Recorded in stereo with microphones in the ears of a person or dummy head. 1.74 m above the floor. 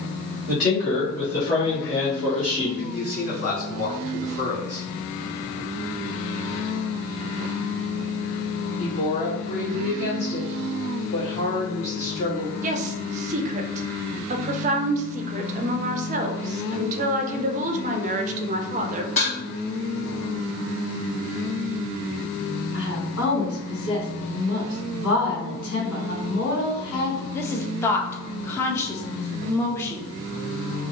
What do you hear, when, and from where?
0.5 s a man speaking: 40° left (ahead or behind), 1.5 m; by 2.7 s 10° right (ahead or behind), 0.8 m
2.8 s a man speaking: 40° left (ahead or behind), 1.3 m
8.8 s a woman speaking: 25° left (ahead or behind), 1.2 m
12.6 s a woman speaking: 35° right (ahead or behind), 0.5 m
19.2 s dishes clattering: 30° left (ahead or behind), 1.0 m
22.7 s a woman speaking: 70° left (ahead or behind), 1.8 m
27.3 s a woman speaking: 15° left (ahead or behind), 0.6 m